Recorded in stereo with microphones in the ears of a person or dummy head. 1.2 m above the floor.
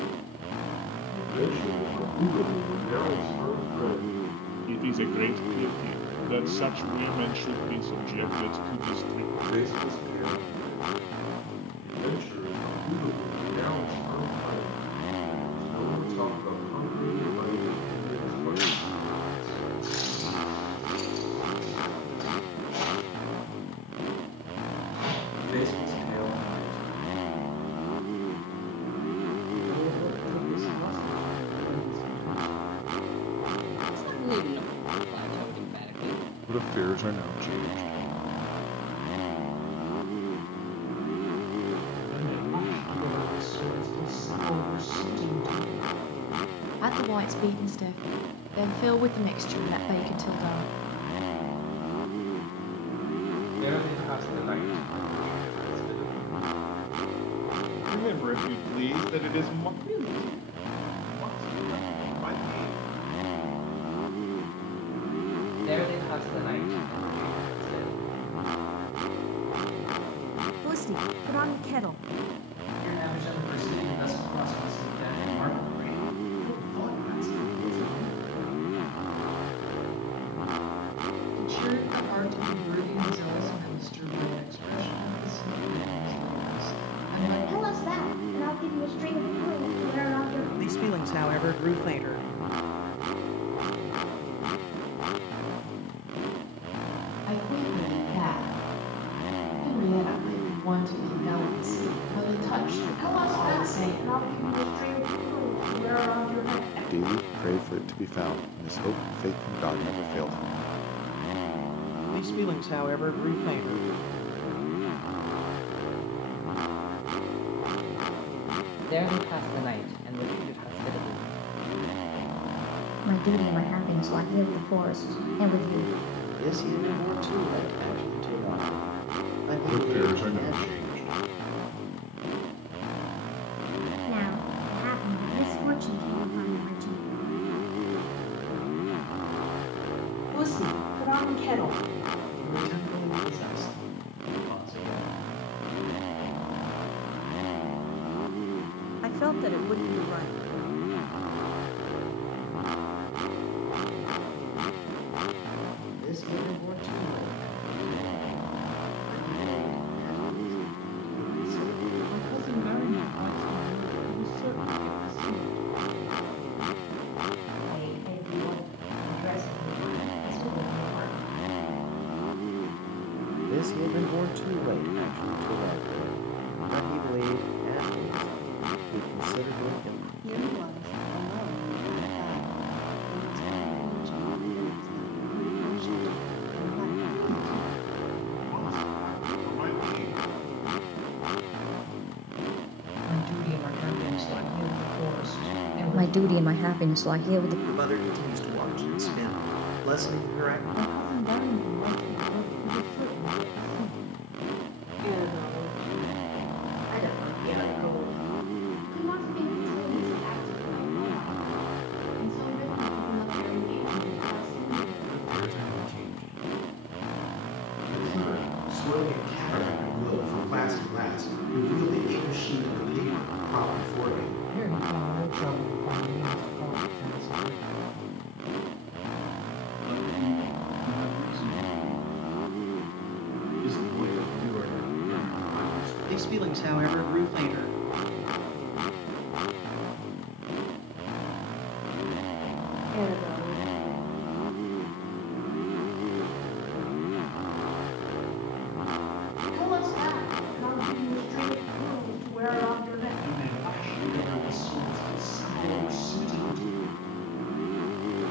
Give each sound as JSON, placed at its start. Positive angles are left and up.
{"t": 1.1, "sound": "a man speaking", "side_deg": 35, "distance_m": 8.5}
{"t": 4.7, "sound": "a woman speaking", "side_deg": -30, "distance_m": 1.1}
{"t": 9.3, "sound": "a man speaking", "side_deg": -75, "distance_m": 3.5}
{"t": 11.8, "sound": "a man speaking", "side_deg": 65, "distance_m": 6.5}
{"t": 18.6, "sound": "a zipper", "side_deg": 60, "distance_m": 9.0}
{"t": 25.4, "sound": "a man speaking", "side_deg": 80, "distance_m": 6.5}
{"t": 29.5, "sound": "a woman speaking", "side_deg": -85, "distance_m": 1.5}
{"t": 34.0, "sound": "a man speaking", "side_deg": -35, "distance_m": 1.8}
{"t": 36.5, "sound": "a man speaking", "side_deg": -15, "distance_m": 0.8}
{"t": 42.1, "sound": "a man speaking", "side_deg": -25, "distance_m": 3.5}
{"t": 46.8, "sound": "a woman speaking", "side_deg": 80, "distance_m": 1.1}
{"t": 53.6, "sound": "a man speaking", "side_deg": -15, "distance_m": 6.5}
{"t": 57.9, "sound": "a man speaking", "side_deg": 40, "distance_m": 2.0}
{"t": 59.8, "sound": "a man speaking", "side_deg": -15, "distance_m": 7.0}
{"t": 65.7, "sound": "a man speaking", "side_deg": 25, "distance_m": 6.0}
{"t": 70.6, "sound": "a woman speaking", "side_deg": -55, "distance_m": 0.7}
{"t": 72.8, "sound": "a man speaking", "side_deg": 70, "distance_m": 8.0}
{"t": 76.4, "sound": "a man speaking", "side_deg": 50, "distance_m": 9.5}
{"t": 81.3, "sound": "a woman speaking", "side_deg": -80, "distance_m": 3.5}
{"t": 87.5, "sound": "a woman speaking", "side_deg": 5, "distance_m": 2.5}
{"t": 90.6, "sound": "a man speaking", "side_deg": 40, "distance_m": 0.7}
{"t": 97.3, "sound": "a woman speaking", "side_deg": 35, "distance_m": 9.5}
{"t": 103.0, "sound": "a woman speaking", "side_deg": 30, "distance_m": 9.5}
{"t": 106.9, "sound": "a man speaking", "side_deg": 15, "distance_m": 0.5}
{"t": 112.1, "sound": "a man speaking", "side_deg": 20, "distance_m": 0.7}
{"t": 118.9, "sound": "a man speaking", "side_deg": 20, "distance_m": 1.2}
{"t": 123.0, "sound": "a woman speaking", "side_deg": 75, "distance_m": 1.2}
{"t": 126.4, "sound": "a man speaking", "side_deg": -40, "distance_m": 2.5}
{"t": 129.7, "sound": "a man speaking", "side_deg": -15, "distance_m": 4.0}
{"t": 134.1, "sound": "a woman speaking", "side_deg": -60, "distance_m": 1.0}
{"t": 140.3, "sound": "a woman speaking", "side_deg": 30, "distance_m": 4.5}
{"t": 142.4, "sound": "a man speaking", "side_deg": 65, "distance_m": 5.0}
{"t": 149.0, "sound": "a woman speaking", "side_deg": 65, "distance_m": 0.6}
{"t": 156.0, "sound": "a man speaking", "side_deg": 70, "distance_m": 3.5}
{"t": 162.1, "sound": "a woman speaking", "side_deg": -50, "distance_m": 1.9}
{"t": 167.7, "sound": "a woman speaking", "side_deg": 55, "distance_m": 8.0}
{"t": 173.5, "sound": "a man speaking", "side_deg": -45, "distance_m": 0.6}
{"t": 180.2, "sound": "a woman speaking", "side_deg": -20, "distance_m": 2.5}
{"t": 187.1, "sound": "a man speaking", "side_deg": 55, "distance_m": 8.5}
{"t": 193.0, "sound": "a woman speaking", "side_deg": 0, "distance_m": 5.5}
{"t": 195.9, "sound": "a woman speaking", "side_deg": -20, "distance_m": 0.7}
{"t": 197.7, "sound": "a man speaking", "side_deg": -65, "distance_m": 1.8}
{"t": 200.8, "sound": "a woman speaking", "side_deg": 65, "distance_m": 1.9}
{"t": 205.0, "sound": "a woman speaking", "side_deg": -25, "distance_m": 3.5}
{"t": 206.9, "sound": "a woman speaking", "side_deg": -65, "distance_m": 4.0}
{"t": 208.8, "sound": "a woman speaking", "side_deg": 35, "distance_m": 8.5}
{"t": 215.1, "sound": "a man speaking", "side_deg": -75, "distance_m": 3.5}
{"t": 217.9, "sound": "a man speaking", "side_deg": 55, "distance_m": 9.5}
{"t": 224.5, "sound": "a man speaking", "side_deg": -10, "distance_m": 6.5}
{"t": 229.8, "sound": "a man speaking", "side_deg": -50, "distance_m": 6.5}
{"t": 236.1, "sound": "a man speaking", "side_deg": -50, "distance_m": 2.0}
{"t": 242.9, "sound": "a woman speaking", "side_deg": -10, "distance_m": 2.5}
{"t": 249.5, "sound": "a woman speaking", "side_deg": 45, "distance_m": 9.5}
{"t": 253.2, "sound": "a man speaking", "side_deg": 45, "distance_m": 9.5}